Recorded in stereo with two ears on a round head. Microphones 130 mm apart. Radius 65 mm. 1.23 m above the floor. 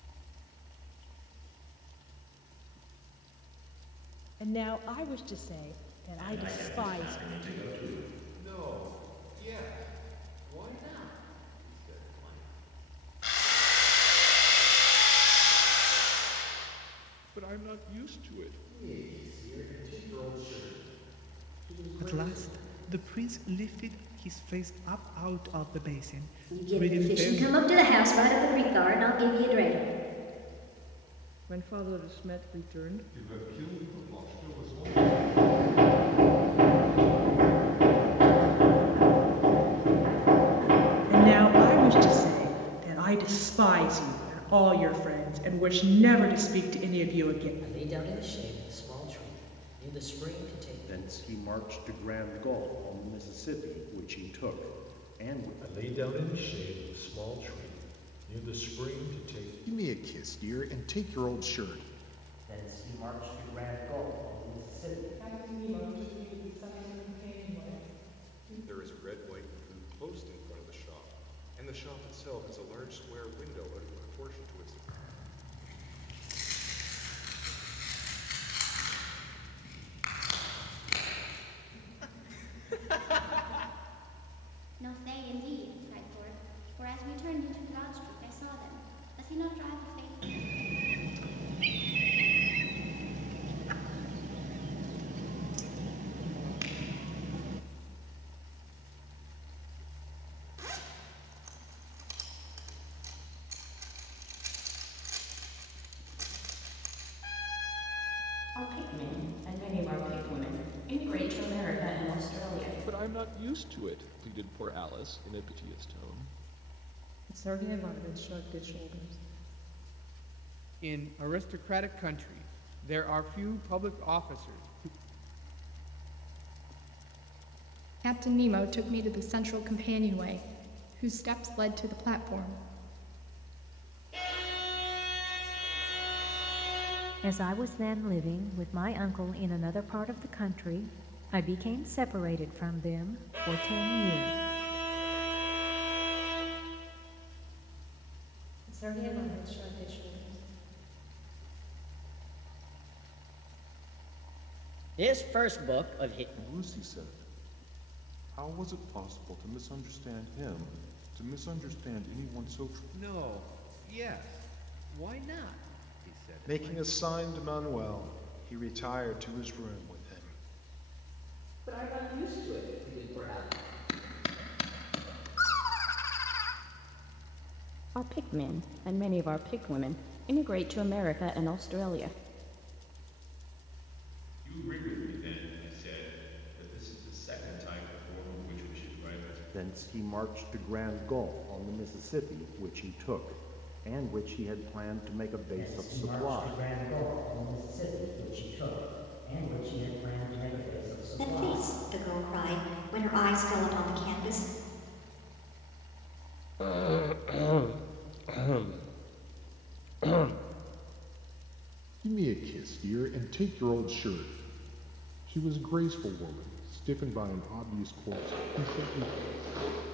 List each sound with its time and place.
4.4 s a woman speaking: 30° left (ahead or behind), 1.0 m
6.2 s a man speaking: 70° right (ahead or behind), 9 m
8.4 s a man speaking: 35° right (ahead or behind), 5.5 m
13.2 s a drill: 85° left, 4.5 m
17.4 s a man speaking: 60° right (ahead or behind), 1.1 m
18.7 s a man speaking: 25° right (ahead or behind), 5.5 m
22.0 s a man speaking: 55° right (ahead or behind), 1.0 m
26.5 s a woman speaking: 80° right, 4 m
31.5 s a woman speaking: 70° right (ahead or behind), 0.7 m
33.1 s a man speaking: 5° right (ahead or behind), 9 m
34.9 s hammering: 55° right (ahead or behind), 2.5 m
41.1 s a woman speaking: 90° right, 1.9 m
47.6 s a man speaking: centre (ahead or behind), 5.5 m
50.9 s a man speaking: 70° left (ahead or behind), 2.5 m
55.6 s a man speaking: 15° left (ahead or behind), 4 m
59.7 s a man speaking: 25° left (ahead or behind), 0.9 m
62.5 s a man speaking: 15° right (ahead or behind), 7 m
65.2 s a woman speaking: 15° right (ahead or behind), 6.5 m
68.7 s a man speaking: centre (ahead or behind), 3 m
74.9 s tearing paper: 70° left (ahead or behind), 5.5 m
81.7 s laughter: 50° left (ahead or behind), 1.6 m
84.8 s a woman speaking: 60° right (ahead or behind), 3.5 m
90.2 s a bird: 55° right (ahead or behind), 0.9 m
96.6 s a finger snap: 20° right (ahead or behind), 3.5 m
100.6 s a zipper: 20° right (ahead or behind), 2.5 m
107.2 s a trumpet: 25° left (ahead or behind), 3.5 m
108.5 s a woman speaking: 5° left (ahead or behind), 8 m
112.9 s a man speaking: 30° right (ahead or behind), 0.7 m
117.3 s a woman speaking: 25° right (ahead or behind), 2 m
120.8 s a man speaking: 45° right (ahead or behind), 0.6 m
128.0 s a woman speaking: 75° right (ahead or behind), 1.3 m
134.1 s a violin: centre (ahead or behind), 9.5 m
137.2 s a woman speaking: 15° right (ahead or behind), 0.7 m
143.3 s a violin: 15° right (ahead or behind), 4 m
148.7 s a woman speaking: centre (ahead or behind), 7 m
155.0 s a man speaking: 50° right (ahead or behind), 0.9 m
156.3 s a man speaking: 25° right (ahead or behind), 1.4 m
162.9 s a man speaking: 55° right (ahead or behind), 1.1 m
166.5 s a man speaking: 5° left (ahead or behind), 1.5 m
171.7 s a man speaking: 20° right (ahead or behind), 4.5 m
173.5 s a clap: 40° left (ahead or behind), 1.9 m
175.4 s laughter: 20° left (ahead or behind), 0.9 m
177.9 s a woman speaking: 5° right (ahead or behind), 0.7 m
184.4 s a man speaking: 75° left (ahead or behind), 7 m
189.5 s a man speaking: 15° right (ahead or behind), 1.0 m
195.6 s a man speaking: 75° left (ahead or behind), 7 m
201.2 s a woman speaking: 45° left (ahead or behind), 5 m
206.6 s a cough: 35° left (ahead or behind), 0.8 m
212.0 s a man speaking: 30° right (ahead or behind), 0.8 m
218.1 s running footsteps: 30° right (ahead or behind), 5 m; by 219.8 s 25° right (ahead or behind), 6 m